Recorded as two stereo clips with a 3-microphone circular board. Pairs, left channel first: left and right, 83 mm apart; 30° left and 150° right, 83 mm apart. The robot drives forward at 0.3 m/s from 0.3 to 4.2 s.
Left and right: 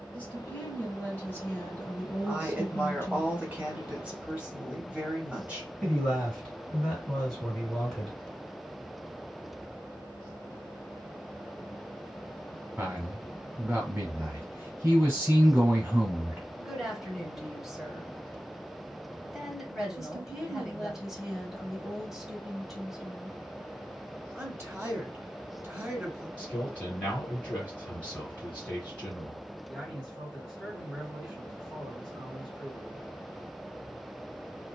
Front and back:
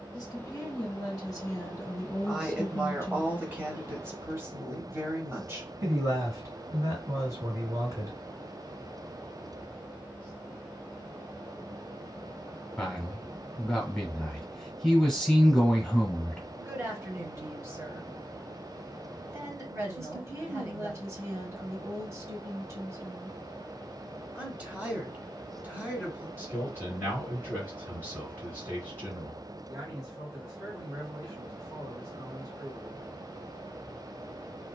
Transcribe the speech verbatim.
His companion leant his hand on the old I admire all the candidates personally very much. And he laughed, and that was what he wanted. Finally, about midnight, he was seen going homeward. Good afternoon to you, sir. And Reginald, having left his hand on the old stooping tombstone. I'm tired. Tired of... Skelton now addressed himself to the States General. The audience felt a disturbing revelation to follow this ominous prelude.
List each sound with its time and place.
0.1 s a woman speaking: 25° left, 1.6 m; by 3.2 s 65° left, 1.1 m
2.2 s a woman speaking: 75° right, 1.1 m; by 5.7 s 145° right, 1.2 m
5.8 s a man speaking: 175° left, 2.5 m
12.8 s a man speaking: 50° right, 1.4 m
16.6 s a woman speaking: 170° right, 1.0 m
20.0 s a woman speaking: 170° right, 1.2 m
24.4 s a man speaking: 105° right, 1.0 m
26.4 s a man speaking: 160° left, 1.9 m
29.7 s a man speaking: 170° left, 1.7 m